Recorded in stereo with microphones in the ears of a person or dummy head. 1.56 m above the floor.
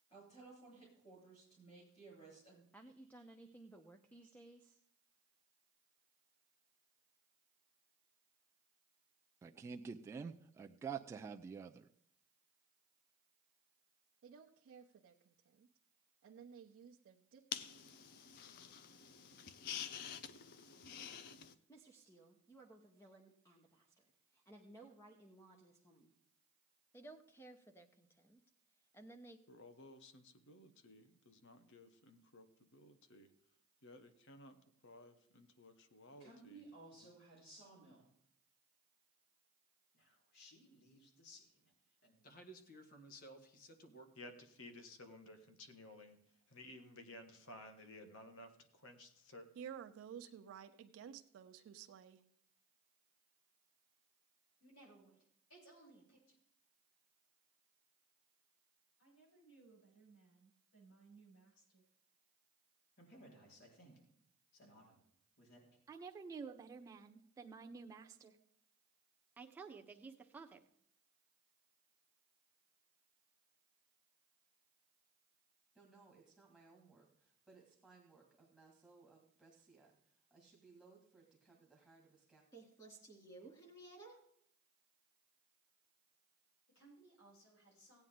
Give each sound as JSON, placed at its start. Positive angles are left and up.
{"t": 0.1, "sound": "a woman speaking", "side_deg": 35, "distance_m": 8.0}
{"t": 2.7, "sound": "a woman speaking", "side_deg": 5, "distance_m": 0.5}
{"t": 9.4, "sound": "a man speaking", "side_deg": -15, "distance_m": 0.5}
{"t": 14.2, "sound": "a woman speaking", "side_deg": -80, "distance_m": 0.9}
{"t": 17.5, "sound": "writing", "side_deg": 60, "distance_m": 0.6}
{"t": 21.7, "sound": "a woman speaking", "side_deg": 15, "distance_m": 1.0}
{"t": 26.9, "sound": "a woman speaking", "side_deg": 20, "distance_m": 1.1}
{"t": 29.5, "sound": "a man speaking", "side_deg": 75, "distance_m": 1.1}
{"t": 36.1, "sound": "a woman speaking", "side_deg": 60, "distance_m": 6.5}
{"t": 39.9, "sound": "a man speaking", "side_deg": 70, "distance_m": 4.0}
{"t": 42.2, "sound": "a man speaking", "side_deg": 55, "distance_m": 1.8}
{"t": 44.1, "sound": "a man speaking", "side_deg": 85, "distance_m": 1.6}
{"t": 49.5, "sound": "a woman speaking", "side_deg": -75, "distance_m": 1.0}
{"t": 54.6, "sound": "a woman speaking", "side_deg": 80, "distance_m": 7.5}
{"t": 59.0, "sound": "a woman speaking", "side_deg": 85, "distance_m": 9.5}
{"t": 63.0, "sound": "a man speaking", "side_deg": 65, "distance_m": 4.5}
{"t": 65.9, "sound": "a woman speaking", "side_deg": -20, "distance_m": 1.2}
{"t": 69.4, "sound": "a woman speaking", "side_deg": -10, "distance_m": 1.2}
{"t": 75.8, "sound": "a woman speaking", "side_deg": 5, "distance_m": 2.0}
{"t": 82.5, "sound": "a woman speaking", "side_deg": 25, "distance_m": 3.0}
{"t": 86.7, "sound": "a woman speaking", "side_deg": 70, "distance_m": 6.5}